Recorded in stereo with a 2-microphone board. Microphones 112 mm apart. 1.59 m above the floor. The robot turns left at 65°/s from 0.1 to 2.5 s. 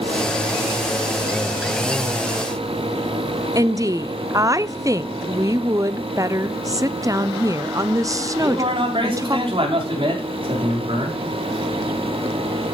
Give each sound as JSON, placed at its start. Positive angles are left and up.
{"t": 3.5, "sound": "a woman speaking", "side_deg": -30, "distance_m": 0.7}
{"t": 8.4, "sound": "a man speaking", "side_deg": -50, "distance_m": 5.0}